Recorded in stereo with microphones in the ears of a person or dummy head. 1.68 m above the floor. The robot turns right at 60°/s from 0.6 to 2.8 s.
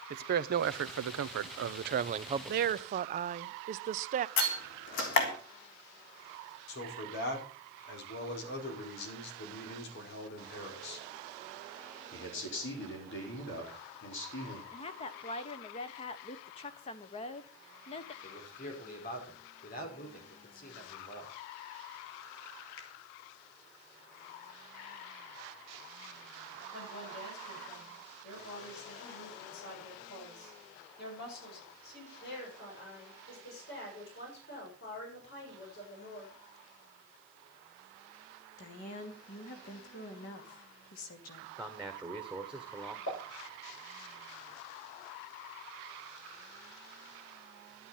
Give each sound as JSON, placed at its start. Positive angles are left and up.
{"t": 0.1, "sound": "a man speaking", "azimuth_deg": -135, "distance_m": 0.7}
{"t": 2.5, "sound": "a woman speaking", "side_deg": -55, "distance_m": 0.7}
{"t": 4.4, "sound": "a door slam", "side_deg": 65, "distance_m": 3.5}
{"t": 6.7, "sound": "a man speaking", "side_deg": 70, "distance_m": 4.5}
{"t": 12.1, "sound": "a man speaking", "side_deg": 80, "distance_m": 4.0}
{"t": 14.7, "sound": "a woman speaking", "side_deg": 40, "distance_m": 1.1}
{"t": 18.2, "sound": "a man speaking", "side_deg": 60, "distance_m": 5.0}
{"t": 22.8, "sound": "a finger snap", "side_deg": 75, "distance_m": 2.5}
{"t": 26.7, "sound": "a woman speaking", "side_deg": 70, "distance_m": 8.5}
{"t": 32.2, "sound": "a woman speaking", "side_deg": 65, "distance_m": 7.0}
{"t": 38.6, "sound": "a woman speaking", "side_deg": 65, "distance_m": 2.5}
{"t": 41.6, "sound": "a man speaking", "side_deg": 5, "distance_m": 1.2}
{"t": 43.1, "sound": "a pop", "side_deg": 80, "distance_m": 8.0}